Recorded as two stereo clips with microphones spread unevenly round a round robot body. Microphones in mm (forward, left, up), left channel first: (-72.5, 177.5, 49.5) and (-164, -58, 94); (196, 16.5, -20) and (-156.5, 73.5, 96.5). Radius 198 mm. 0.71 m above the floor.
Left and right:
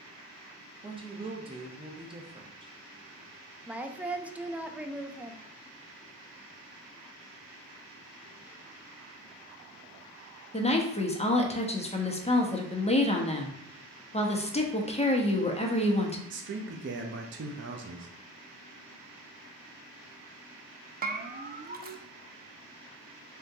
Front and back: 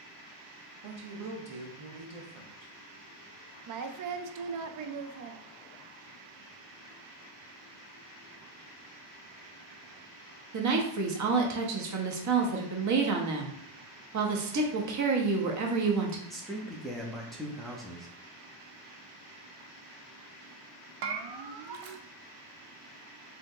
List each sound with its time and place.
0.8 s a woman speaking: 175° left, 1.0 m
3.7 s a woman speaking: 150° left, 0.6 m
10.5 s a woman speaking: 120° left, 1.0 m
16.3 s a man speaking: 75° right, 0.6 m
21.0 s a bell: 170° right, 0.6 m